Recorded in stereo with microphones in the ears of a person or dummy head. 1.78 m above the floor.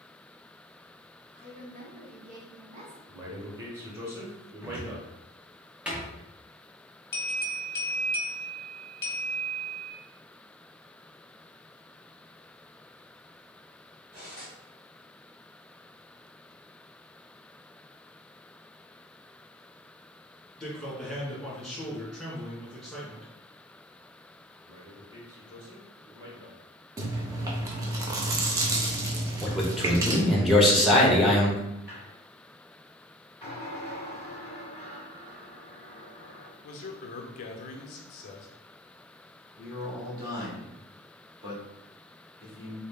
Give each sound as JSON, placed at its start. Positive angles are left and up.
{"t": 1.4, "sound": "a woman speaking", "side_deg": -55, "distance_m": 1.1}
{"t": 3.1, "sound": "a man speaking", "side_deg": -15, "distance_m": 0.8}
{"t": 4.6, "sound": "a cupboard door", "side_deg": -15, "distance_m": 0.9}
{"t": 7.1, "sound": "a bell", "side_deg": 20, "distance_m": 1.3}
{"t": 14.1, "sound": "cutlery clinking", "side_deg": -25, "distance_m": 1.1}
{"t": 20.6, "sound": "a man speaking", "side_deg": -5, "distance_m": 1.6}
{"t": 24.6, "sound": "a man speaking", "side_deg": -25, "distance_m": 1.7}
{"t": 27.0, "sound": "chewing", "side_deg": -25, "distance_m": 0.6}
{"t": 29.4, "sound": "a man speaking", "side_deg": -5, "distance_m": 1.0}
{"t": 31.9, "sound": "a squeak", "side_deg": -30, "distance_m": 1.9}
{"t": 36.6, "sound": "a man speaking", "side_deg": 45, "distance_m": 0.8}
{"t": 39.6, "sound": "a man speaking", "side_deg": -30, "distance_m": 1.5}